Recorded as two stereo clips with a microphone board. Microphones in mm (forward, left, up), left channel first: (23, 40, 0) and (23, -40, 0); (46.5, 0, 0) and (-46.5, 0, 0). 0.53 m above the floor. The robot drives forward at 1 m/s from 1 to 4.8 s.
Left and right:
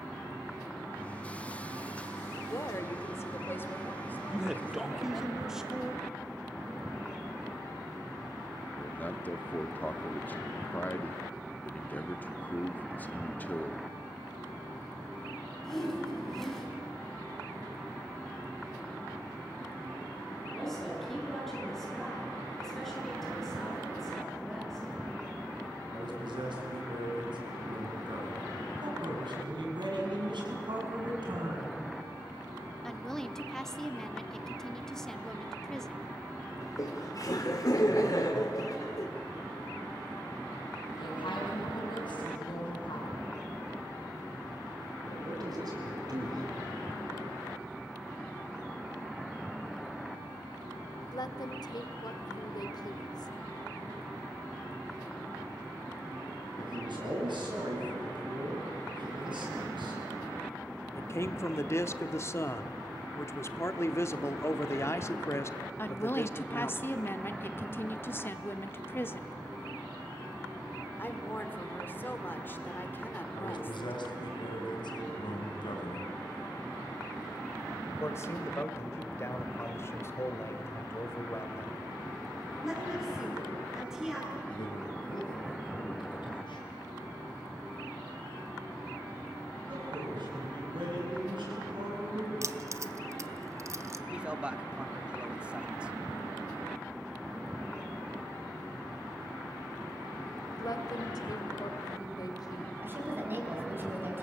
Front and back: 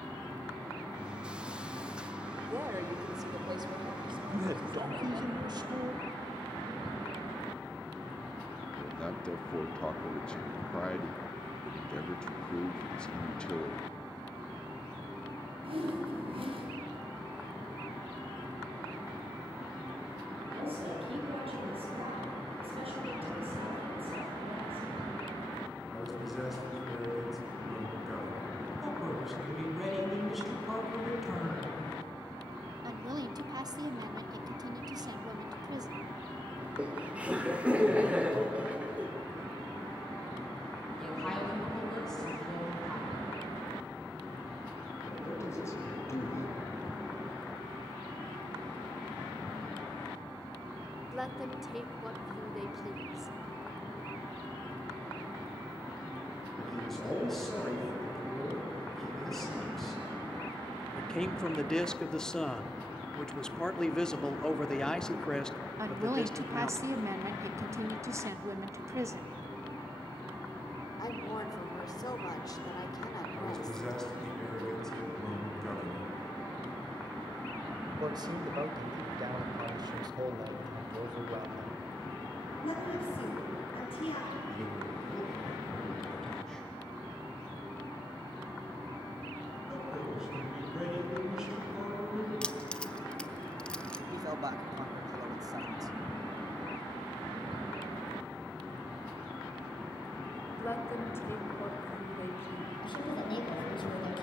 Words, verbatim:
There, you can see the place where the donkeys in the store. Not the Ford Taco, its propriety would endeavor to prove its inutility. Also, keep watching the sky, especially to the south and southwest. As possessed spirits will go. Couples will be ready when Mister Parker returns. Unwilling to pass the amendment, it continued to send women to prison. Let them take what food they please. He's always sorry for the poor and sleeps. It came from the disk of the sun, which was partly visible over the icy crest. Unwilling to pass the amendment, it continued to send women to prison. I mourn for her so much that I cannot rest. For it seemed about to leap down upon the ship's whole length and overwhelm them. Let me see. A tea He fell back upon her pillow in silence. Let them take what food they please. She was a native, which were their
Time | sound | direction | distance
2.5 | a woman speaking | 115° left | 1.5 m
4.3 | a man speaking | 155° right | 0.8 m
8.7 | a man speaking | 65° left | 0.6 m
15.6 | a whoosh | 175° left | 3.5 m
20.5 | a woman speaking | 175° left | 8 m
25.9 | a man speaking | 90° right | 5.5 m
28.8 | a man speaking | 90° right | 5.5 m
32.8 | a woman speaking | 170° left | 0.9 m
36.6 | laughter | 105° left | 1.7 m
41.0 | a woman speaking | 90° left | 4.5 m
45.0 | a man speaking | 60° right | 5.5 m
51.1 | a woman speaking | 95° left | 1.2 m
56.6 | a man speaking | 85° right | 6 m
61.0 | a man speaking | 75° left | 0.8 m
65.8 | a woman speaking | 135° left | 1.0 m
71.0 | a woman speaking | 30° left | 1.9 m
73.3 | a man speaking | 85° left | 3.5 m
78.0 | a man speaking | 145° left | 1.7 m
82.6 | a woman speaking | 5° right | 6.5 m
84.5 | a man speaking | 95° left | 4 m
89.7 | a man speaking | 95° right | 8.5 m
92.4 | keys jangling | 75° right | 0.8 m
94.1 | a man speaking | 160° right | 0.8 m
100.6 | a woman speaking | 60° left | 2.5 m
102.8 | a woman speaking | 30° right | 4 m